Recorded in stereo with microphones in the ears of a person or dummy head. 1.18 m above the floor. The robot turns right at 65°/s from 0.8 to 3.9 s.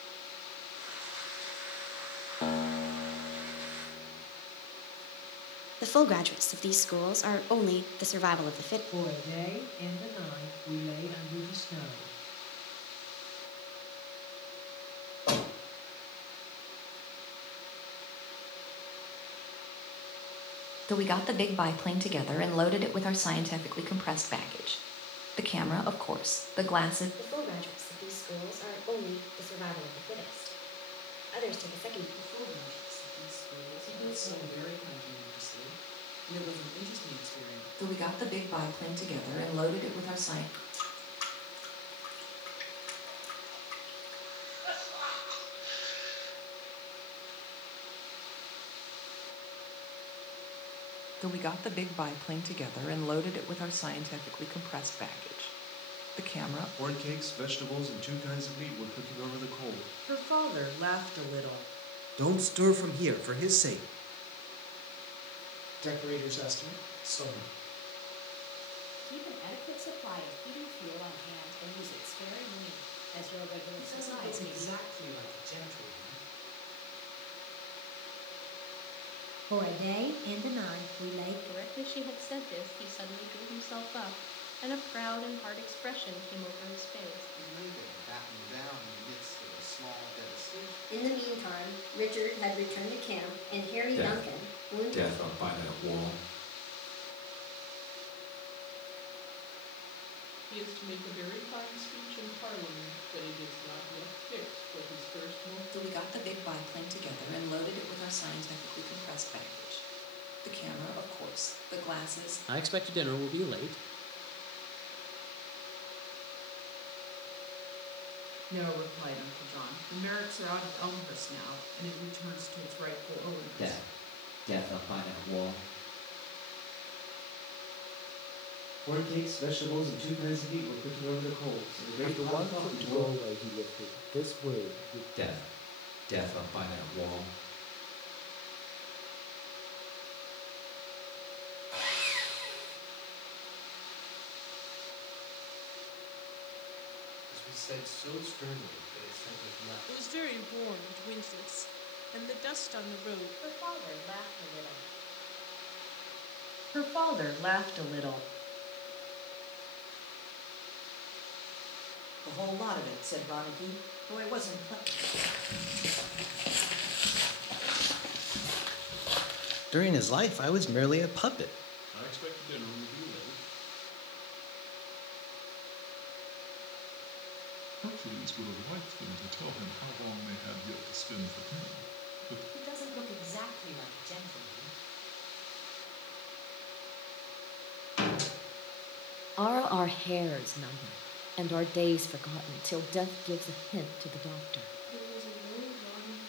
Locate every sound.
2.4 s a guitar: 35° left, 0.6 m; by 4.2 s 135° left, 0.6 m
5.8 s a woman speaking: 70° left (ahead or behind), 0.7 m
8.9 s a woman speaking: 20° left (ahead or behind), 2 m
15.3 s a door slam: 75° left (ahead or behind), 3.5 m
20.9 s a woman speaking: 5° left (ahead or behind), 0.9 m
27.2 s a woman speaking: 30° left (ahead or behind), 3.5 m
32.2 s a woman speaking: 45° right (ahead or behind), 3.5 m
33.9 s a woman speaking: 70° left (ahead or behind), 3.5 m
37.8 s a woman speaking: 20° left (ahead or behind), 3.5 m
40.5 s a running tap: 70° left (ahead or behind), 3 m
44.2 s a cough: 20° right (ahead or behind), 4 m
51.2 s a woman speaking: 10° left (ahead or behind), 0.6 m
56.8 s a man speaking: 5° left (ahead or behind), 1.3 m
60.1 s a woman speaking: 65° right (ahead or behind), 1.0 m
62.2 s a man speaking: 55° right (ahead or behind), 0.7 m
65.8 s a man speaking: 65° left (ahead or behind), 2.5 m
69.0 s a woman speaking: 70° left (ahead or behind), 2.5 m
73.8 s a man speaking: 50° right (ahead or behind), 1.8 m
79.5 s a woman speaking: 55° right (ahead or behind), 1.0 m
81.5 s a woman speaking: 10° left (ahead or behind), 1.3 m
87.4 s a man speaking: 5° right (ahead or behind), 2.5 m
90.9 s a woman speaking: 30° left (ahead or behind), 2.5 m
94.0 s a man speaking: 85° left, 5 m
100.5 s a woman speaking: 30° left (ahead or behind), 2.5 m
105.7 s a woman speaking: 65° left (ahead or behind), 3 m
112.5 s a man speaking: 20° right (ahead or behind), 0.5 m
118.5 s a woman speaking: 60° right (ahead or behind), 1.6 m
123.6 s a man speaking: 80° left, 1.8 m
128.9 s a man speaking: 35° left (ahead or behind), 1.4 m
132.0 s a man speaking: 10° left (ahead or behind), 0.6 m
135.2 s a man speaking: 65° left (ahead or behind), 3 m
141.7 s sawing: 15° left (ahead or behind), 4.5 m
147.3 s a man speaking: 70° left (ahead or behind), 4 m
149.9 s a woman speaking: 65° left (ahead or behind), 0.8 m
153.4 s a woman speaking: 20° left (ahead or behind), 2.5 m
156.7 s a woman speaking: centre (ahead or behind), 1.8 m
162.2 s a man speaking: 20° left (ahead or behind), 2 m
164.9 s footsteps: 40° left (ahead or behind), 1.5 m; by 169.6 s 5° left (ahead or behind), 2.5 m
169.7 s a man speaking: 35° left (ahead or behind), 0.5 m
171.9 s a man speaking: 55° left (ahead or behind), 1.4 m
177.8 s a man speaking: 65° right (ahead or behind), 1.1 m
182.5 s a man speaking: 20° left (ahead or behind), 1.5 m
188.0 s a door slam: 80° left, 2.5 m
189.4 s a woman speaking: 10° left (ahead or behind), 0.5 m
194.9 s a woman speaking: 70° left (ahead or behind), 2.5 m